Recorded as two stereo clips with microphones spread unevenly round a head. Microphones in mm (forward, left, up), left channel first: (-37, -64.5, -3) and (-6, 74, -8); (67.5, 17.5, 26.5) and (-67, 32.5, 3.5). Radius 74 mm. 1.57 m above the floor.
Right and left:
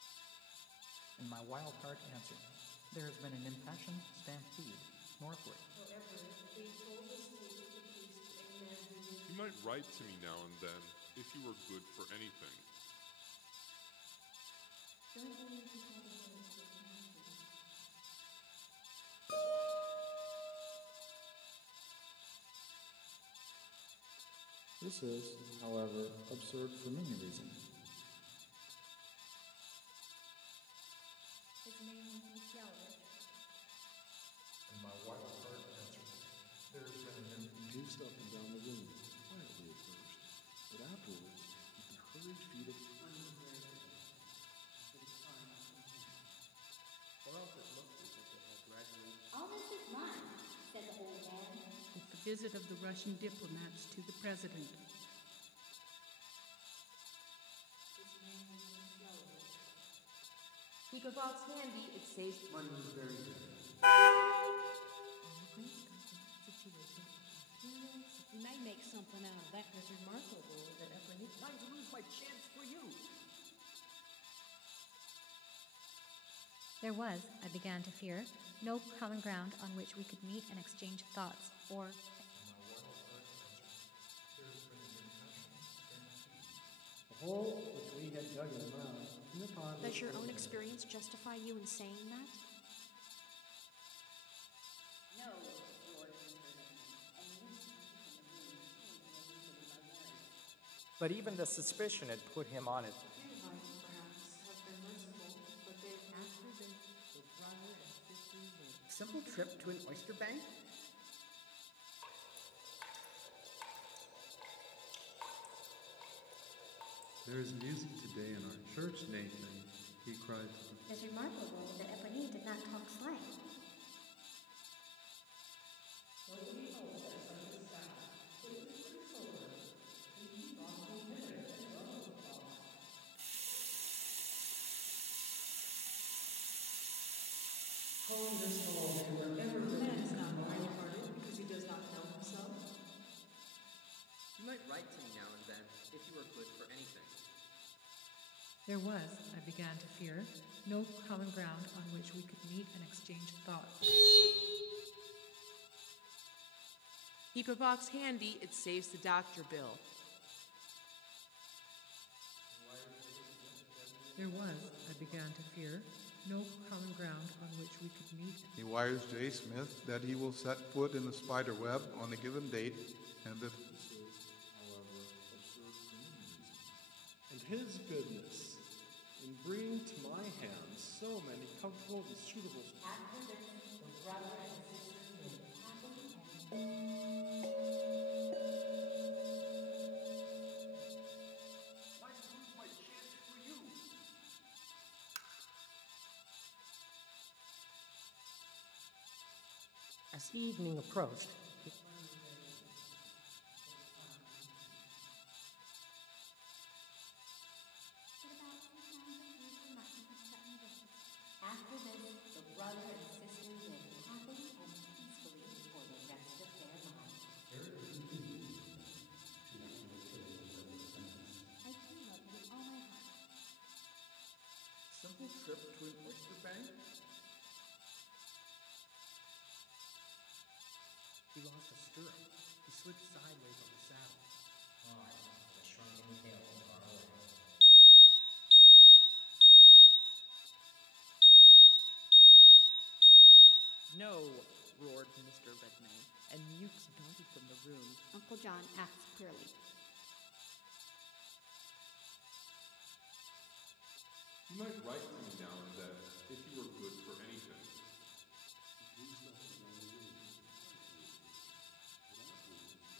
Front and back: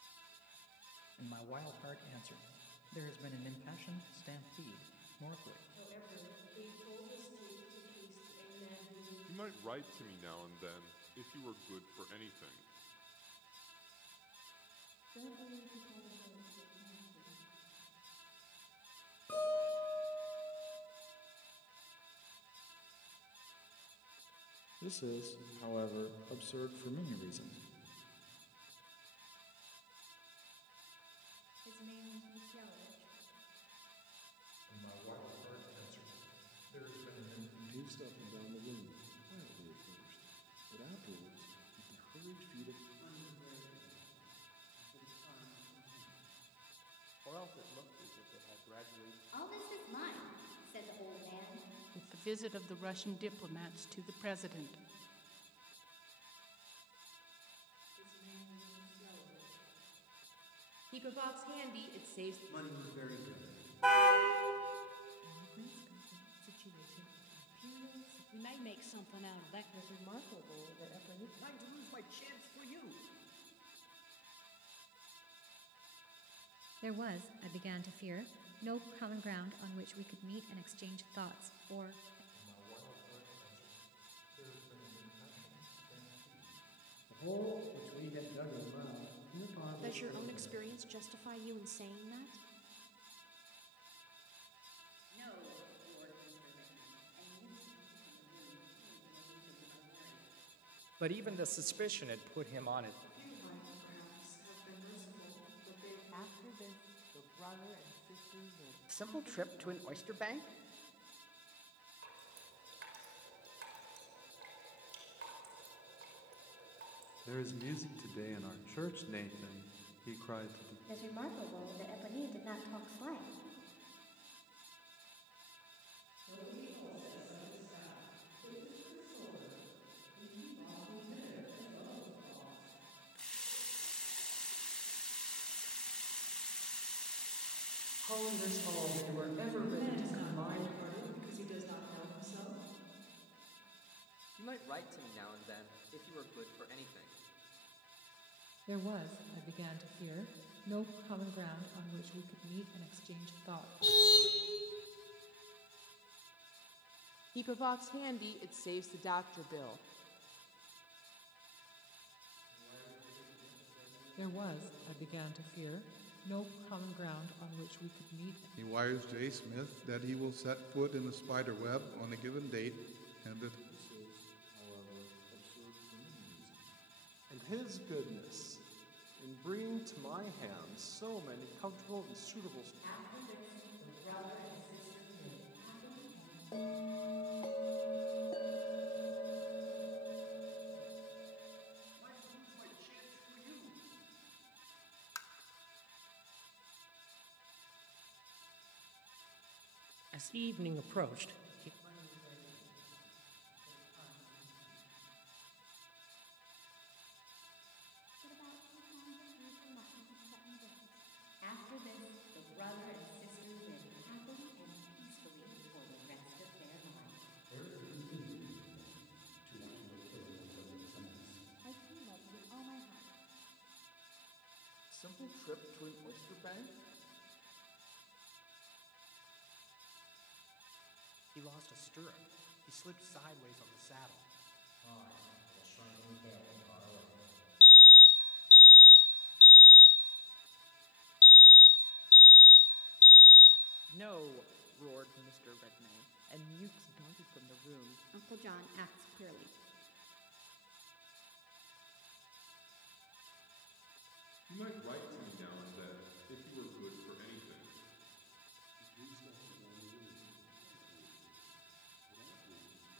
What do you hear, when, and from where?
1.2 s a man speaking: 30° right, 1.0 m
5.8 s a woman speaking: 50° right, 5.5 m
9.3 s a man speaking: 100° right, 0.7 m
15.1 s a woman speaking: 70° right, 3 m
19.3 s a guitar: 85° right, 6.5 m
24.8 s a man speaking: 25° left, 1.3 m
31.6 s a woman speaking: 150° left, 3 m
34.7 s a man speaking: 15° right, 5 m
37.6 s a man speaking: 140° right, 1.8 m
43.0 s a man speaking: 55° right, 3.5 m
47.2 s a man speaking: 65° left, 1.4 m
49.3 s a woman speaking: 20° left, 4 m
52.0 s a woman speaking: 85° left, 0.8 m
58.0 s a woman speaking: 150° right, 4.5 m
60.9 s a woman speaking: 145° left, 1.5 m
62.5 s a man speaking: 5° left, 3.5 m
63.8 s a car horn: 95° right, 4 m
65.2 s a woman speaking: 145° left, 2.5 m
68.3 s a woman speaking: 30° left, 1.4 m
69.7 s a woman speaking: 75° right, 2.0 m
71.4 s a man speaking: 45° right, 1.7 m
76.8 s a woman speaking: 160° left, 0.7 m
82.3 s a man speaking: 80° right, 4.5 m
87.1 s a man speaking: 15° right, 2.0 m
89.8 s a woman speaking: 145° right, 0.9 m
95.1 s a woman speaking: 165° right, 3.5 m
101.0 s a man speaking: 150° left, 0.8 m
103.0 s a woman speaking: 10° right, 5 m
106.1 s a woman speaking: 70° left, 1.5 m
108.9 s a man speaking: 90° left, 1.1 m
112.0 s dripping: 170° left, 5.5 m
117.2 s a man speaking: 65° left, 1.6 m
120.9 s a woman speaking: 85° right, 3 m
126.3 s a woman speaking: 170° right, 10 m
133.2 s a running tap: 65° left, 1.0 m
138.0 s a woman speaking: 105° left, 5.5 m
139.6 s a woman speaking: 140° right, 5.5 m
144.4 s a man speaking: 60° left, 2.0 m
148.7 s a woman speaking: 125° right, 1.5 m
153.8 s a car horn: 50° left, 3.5 m
157.3 s a woman speaking: 75° right, 0.5 m
162.5 s a man speaking: 165° left, 5.5 m
164.2 s a woman speaking: 45° left, 1.1 m
168.6 s a man speaking: 170° left, 1.0 m
173.7 s a man speaking: 130° right, 2.5 m
177.3 s a man speaking: 110° left, 1.6 m
182.8 s a woman speaking: 5° right, 6.5 m
186.5 s a bell: 35° left, 0.9 m
192.0 s a man speaking: straight behind, 4 m
195.2 s tapping: 45° left, 1.2 m
200.1 s a man speaking: 145° left, 0.7 m
201.8 s a man speaking: 120° left, 7.5 m
208.2 s a woman speaking: 60° right, 2.5 m
211.4 s a woman speaking: 45° right, 4 m
217.5 s a man speaking: 40° left, 9.5 m
221.6 s a woman speaking: 105° right, 2 m
224.9 s a man speaking: 50° left, 2 m
231.3 s a man speaking: 80° left, 1.4 m
234.8 s a man speaking: 70° right, 6 m
237.6 s a fire alarm: 10° right, 0.8 m
243.9 s a woman speaking: 95° right, 0.7 m
248.1 s a woman speaking: 150° right, 0.8 m
254.5 s a man speaking: 10° right, 2 m
258.8 s a man speaking: 140° right, 3.5 m